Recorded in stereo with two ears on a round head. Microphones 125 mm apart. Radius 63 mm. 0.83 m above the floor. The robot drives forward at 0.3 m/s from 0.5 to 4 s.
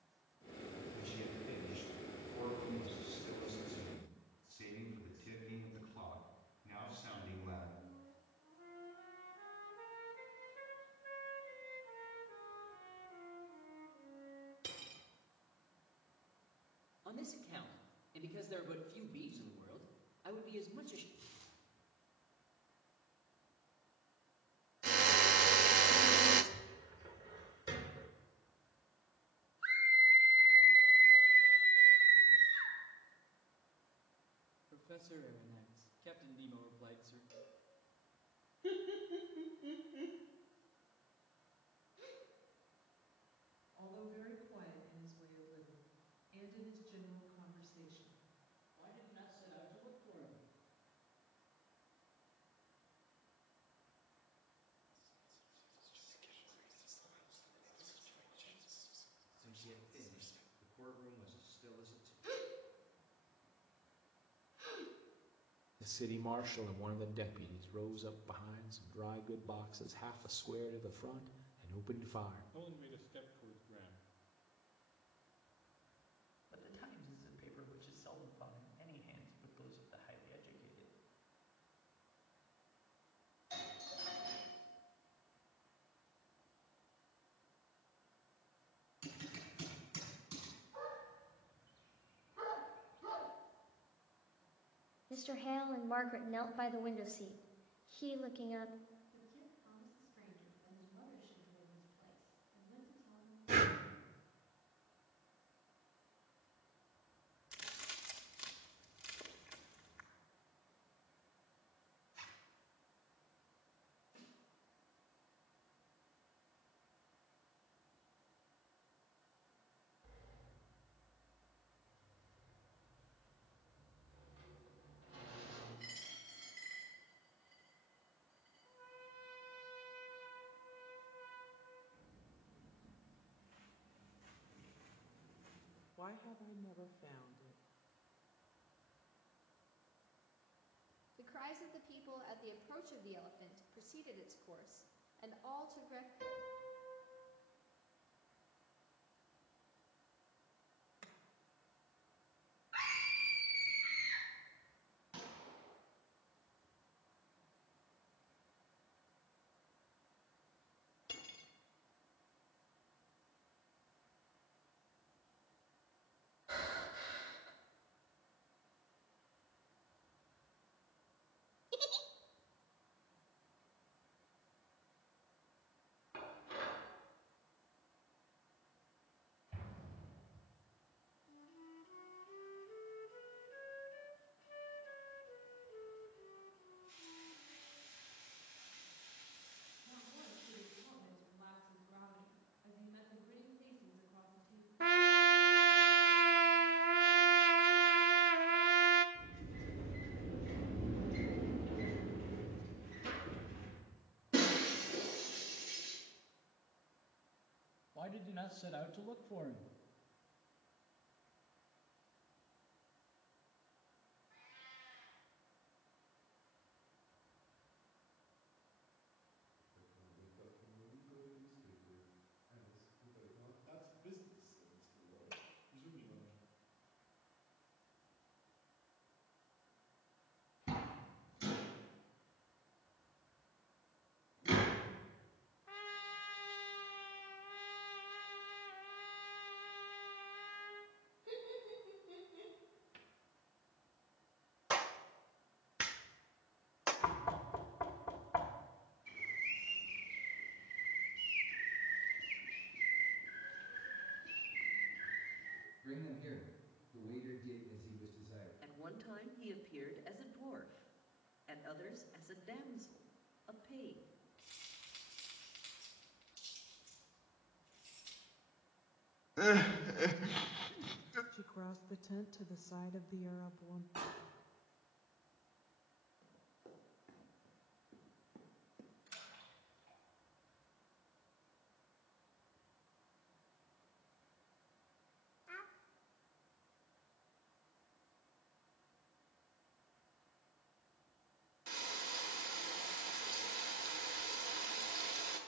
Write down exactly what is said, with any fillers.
When she had finished, the four queens still listened to me, saving for the ticking of the clock, now sounding louder. On this account, and because there are but few bees in the world, I would be as much as... Professor Aronnax, Captain Nemo replied, sir. Although very quiet in his way of living, and in his general conversation. I did not set out to look for him. When she had finished, the courtroom was as still as a tomb. The city marshal and one of the deputies rose up behind some dry goods boxes half a square to the front and opened fire. Nolan made a step towards Graham. But the Times is a paper which is seldom found in any hands but those of the highly educated. Mister Hale and Margaret knelt by the window seat, he looking up. The kid promised the stranger that his mother should hold his place, and went to tell him. Why have I never found it? The cries of the people at the approach of the elephant preceded its course, and all took refuge. As he met the grinning faces across the table. Why did you not set out to look for him? That's business, said Mister Roy, resuming on Bring them here. The waiter did as he was desired. At one time he appeared as a dwarf, at others as a damsel, a pig. She crossed the tent to the side of the Arab woman.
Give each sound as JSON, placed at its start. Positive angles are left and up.
{"t": 0.9, "sound": "a man speaking", "side_deg": -50, "distance_m": 5.5}
{"t": 7.8, "sound": "a flute", "side_deg": -80, "distance_m": 2.5}
{"t": 14.6, "sound": "cutlery clinking", "side_deg": -65, "distance_m": 1.5}
{"t": 17.1, "sound": "a man speaking", "side_deg": -30, "distance_m": 1.8}
{"t": 21.1, "sound": "tearing paper", "side_deg": -50, "distance_m": 3.0}
{"t": 24.8, "sound": "a drill", "side_deg": -65, "distance_m": 0.5}
{"t": 26.5, "sound": "a cupboard door", "side_deg": -30, "distance_m": 1.0}
{"t": 29.6, "sound": "a scream", "side_deg": -15, "distance_m": 2.5}
{"t": 34.7, "sound": "a man speaking", "side_deg": -30, "distance_m": 1.1}
{"t": 37.3, "sound": "a cowbell", "side_deg": -35, "distance_m": 2.5}
{"t": 38.6, "sound": "laughter", "side_deg": -55, "distance_m": 1.4}
{"t": 42.0, "sound": "a gasp", "side_deg": -40, "distance_m": 3.5}
{"t": 43.8, "sound": "a woman speaking", "side_deg": -85, "distance_m": 4.5}
{"t": 48.8, "sound": "a man speaking", "side_deg": -80, "distance_m": 6.5}
{"t": 55.0, "sound": "whispering", "side_deg": -60, "distance_m": 1.7}
{"t": 59.4, "sound": "a man speaking", "side_deg": -25, "distance_m": 2.5}
{"t": 62.2, "sound": "a gasp", "side_deg": -25, "distance_m": 1.5}
{"t": 65.8, "sound": "a man speaking", "side_deg": -25, "distance_m": 0.7}
{"t": 72.5, "sound": "a man speaking", "side_deg": -45, "distance_m": 1.3}
{"t": 76.5, "sound": "a man speaking", "side_deg": 25, "distance_m": 1.9}
{"t": 83.5, "sound": "a doorbell", "side_deg": -75, "distance_m": 5.0}
{"t": 89.0, "sound": "typing on a keyboard", "side_deg": -40, "distance_m": 7.0}
{"t": 90.7, "sound": "a dog barking", "side_deg": -30, "distance_m": 2.5}
{"t": 95.1, "sound": "a woman speaking", "side_deg": 10, "distance_m": 1.0}
{"t": 99.1, "sound": "a woman speaking", "side_deg": -50, "distance_m": 5.5}
{"t": 103.5, "sound": "breathing", "side_deg": -50, "distance_m": 0.8}
{"t": 107.5, "sound": "a crack", "side_deg": -10, "distance_m": 1.5}
{"t": 112.2, "sound": "a zipper", "side_deg": -50, "distance_m": 2.0}
{"t": 114.2, "sound": "a snare drum", "side_deg": -60, "distance_m": 3.0}
{"t": 120.0, "sound": "a sliding door", "side_deg": -45, "distance_m": 3.5}
{"t": 125.8, "sound": "a dropped coin", "side_deg": -55, "distance_m": 7.0}
{"t": 128.7, "sound": "a trumpet", "side_deg": -60, "distance_m": 2.5}
{"t": 131.9, "sound": "footsteps", "side_deg": -70, "distance_m": 4.0}
{"t": 136.0, "sound": "a woman speaking", "side_deg": 25, "distance_m": 0.8}
{"t": 141.2, "sound": "a woman speaking", "side_deg": -25, "distance_m": 0.9}
{"t": 146.2, "sound": "a piano", "side_deg": -65, "distance_m": 2.5}
{"t": 151.0, "sound": "chopping", "side_deg": -65, "distance_m": 1.5}
{"t": 152.7, "sound": "a scream", "side_deg": -75, "distance_m": 3.5}
{"t": 155.1, "sound": "a gunshot", "side_deg": -35, "distance_m": 3.5}
{"t": 161.1, "sound": "cutlery clinking", "side_deg": 35, "distance_m": 1.3}
{"t": 166.5, "sound": "breathing", "side_deg": -35, "distance_m": 2.5}
{"t": 171.7, "sound": "a giggle", "side_deg": -40, "distance_m": 0.5}
{"t": 176.1, "sound": "dishes clattering", "side_deg": -90, "distance_m": 5.0}
{"t": 179.5, "sound": "an explosion", "side_deg": -50, "distance_m": 4.5}
{"t": 181.3, "sound": "a flute", "side_deg": 50, "distance_m": 0.6}
{"t": 186.9, "sound": "frying", "side_deg": -65, "distance_m": 6.5}
{"t": 189.8, "sound": "a woman speaking", "side_deg": -65, "distance_m": 5.5}
{"t": 194.8, "sound": "a trumpet", "side_deg": -80, "distance_m": 0.7}
{"t": 199.2, "sound": "a sliding door", "side_deg": -70, "distance_m": 4.5}
{"t": 204.3, "sound": "breaking glass", "side_deg": -90, "distance_m": 6.5}
{"t": 207.9, "sound": "a man speaking", "side_deg": 0, "distance_m": 0.7}
{"t": 214.3, "sound": "a cat meowing", "side_deg": -80, "distance_m": 5.5}
{"t": 219.8, "sound": "a man speaking", "side_deg": -80, "distance_m": 3.0}
{"t": 223.7, "sound": "a man speaking", "side_deg": -70, "distance_m": 4.5}
{"t": 225.3, "sound": "a clap", "side_deg": -30, "distance_m": 2.5}
{"t": 230.7, "sound": "a door slam", "side_deg": -30, "distance_m": 4.5}
{"t": 235.7, "sound": "a trumpet", "side_deg": 10, "distance_m": 0.8}
{"t": 241.3, "sound": "laughter", "side_deg": -75, "distance_m": 3.5}
{"t": 242.9, "sound": "a cupboard door", "side_deg": -50, "distance_m": 1.5}
{"t": 244.7, "sound": "a clap", "side_deg": -10, "distance_m": 0.6}
{"t": 247.0, "sound": "knocking", "side_deg": 20, "distance_m": 1.3}
{"t": 249.1, "sound": "a bird", "side_deg": -75, "distance_m": 2.0}
{"t": 255.8, "sound": "a man speaking", "side_deg": -35, "distance_m": 6.0}
{"t": 258.6, "sound": "a woman speaking", "side_deg": -5, "distance_m": 1.6}
{"t": 264.4, "sound": "keys jangling", "side_deg": -70, "distance_m": 3.5}
{"t": 269.4, "sound": "crying", "side_deg": 5, "distance_m": 0.6}
{"t": 271.3, "sound": "a woman speaking", "side_deg": 25, "distance_m": 0.6}
{"t": 273.9, "sound": "a door slam", "side_deg": -50, "distance_m": 3.5}
{"t": 276.2, "sound": "running footsteps", "side_deg": -65, "distance_m": 5.0}
{"t": 279.1, "sound": "a splash", "side_deg": -80, "distance_m": 6.0}
{"t": 285.5, "sound": "a child speaking", "side_deg": 10, "distance_m": 0.6}
{"t": 291.7, "sound": "frying", "side_deg": -60, "distance_m": 1.4}